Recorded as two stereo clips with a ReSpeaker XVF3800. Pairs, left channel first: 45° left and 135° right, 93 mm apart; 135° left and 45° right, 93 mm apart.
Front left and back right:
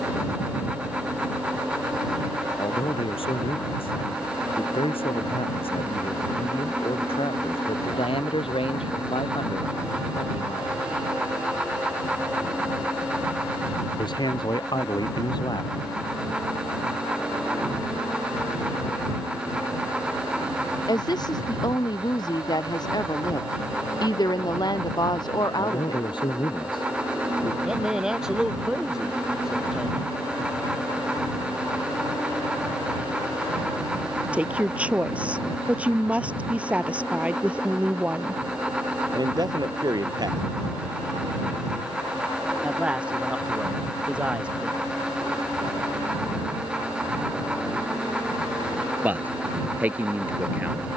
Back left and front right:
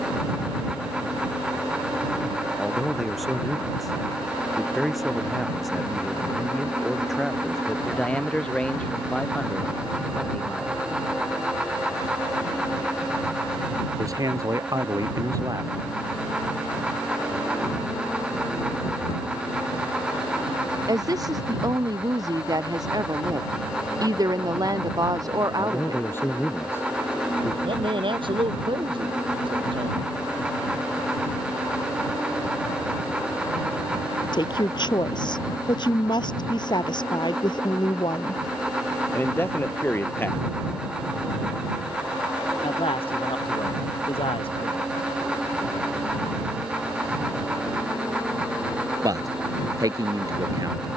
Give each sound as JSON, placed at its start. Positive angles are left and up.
{"t": 2.6, "sound": "a man speaking", "azimuth_deg": 45}
{"t": 7.8, "sound": "a man speaking", "azimuth_deg": 55}
{"t": 14.0, "sound": "a man speaking", "azimuth_deg": 5}
{"t": 20.9, "sound": "a woman speaking", "azimuth_deg": 5}
{"t": 25.6, "sound": "a man speaking", "azimuth_deg": 75}
{"t": 27.6, "sound": "a man speaking", "azimuth_deg": -55}
{"t": 34.3, "sound": "a woman speaking", "azimuth_deg": 150}
{"t": 39.1, "sound": "a man speaking", "azimuth_deg": -160}
{"t": 42.6, "sound": "a man speaking", "azimuth_deg": 145}
{"t": 49.0, "sound": "a man speaking", "azimuth_deg": -70}